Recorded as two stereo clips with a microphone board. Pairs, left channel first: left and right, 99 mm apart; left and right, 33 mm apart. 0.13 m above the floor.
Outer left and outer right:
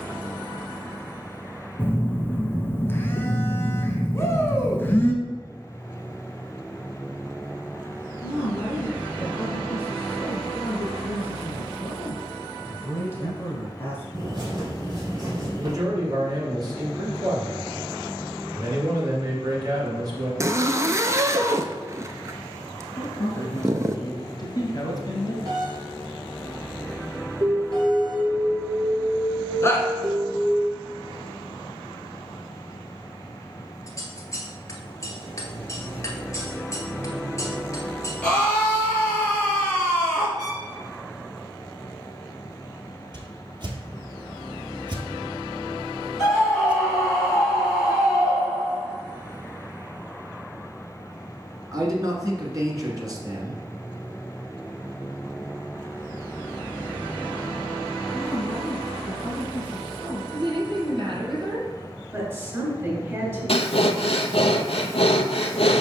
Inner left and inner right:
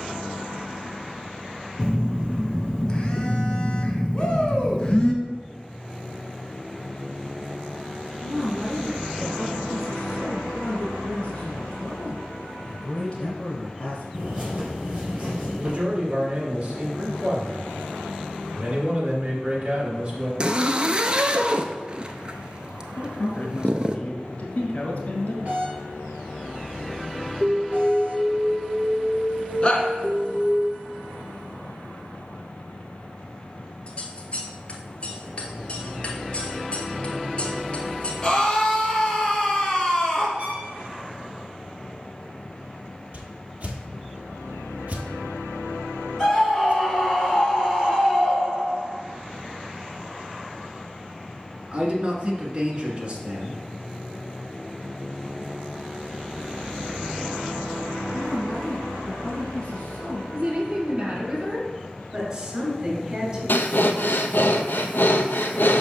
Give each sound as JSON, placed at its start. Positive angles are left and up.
{"t": 1.8, "sound": "a phone buzzing", "side_deg": 20, "distance_m": 0.9}
{"t": 4.1, "sound": "a shout", "side_deg": 25, "distance_m": 1.5}
{"t": 8.2, "sound": "a woman speaking", "side_deg": 25, "distance_m": 1.8}
{"t": 14.1, "sound": "a bird", "side_deg": -35, "distance_m": 3.0}
{"t": 15.6, "sound": "a man speaking", "side_deg": -40, "distance_m": 1.8}
{"t": 20.4, "sound": "a zipper", "side_deg": -30, "distance_m": 0.5}
{"t": 23.0, "sound": "a man speaking", "side_deg": 45, "distance_m": 1.6}
{"t": 25.4, "sound": "a doorbell", "side_deg": -40, "distance_m": 3.0}
{"t": 27.4, "sound": "an alarm", "side_deg": -45, "distance_m": 1.2}
{"t": 29.6, "sound": "a shout", "side_deg": 30, "distance_m": 1.4}
{"t": 33.9, "sound": "scissors", "side_deg": 35, "distance_m": 1.2}
{"t": 38.2, "sound": "a scream", "side_deg": 10, "distance_m": 2.0}
{"t": 40.4, "sound": "a trumpet", "side_deg": -40, "distance_m": 2.5}
{"t": 43.1, "sound": "a whoosh", "side_deg": -50, "distance_m": 1.2}
{"t": 46.2, "sound": "a scream", "side_deg": 0, "distance_m": 3.0}
{"t": 51.7, "sound": "a man speaking", "side_deg": -40, "distance_m": 1.5}
{"t": 58.1, "sound": "a woman speaking", "side_deg": 35, "distance_m": 1.3}
{"t": 60.3, "sound": "a woman speaking", "side_deg": -45, "distance_m": 2.5}
{"t": 62.1, "sound": "a woman speaking", "side_deg": -25, "distance_m": 2.0}
{"t": 63.5, "sound": "breathing", "side_deg": 80, "distance_m": 0.6}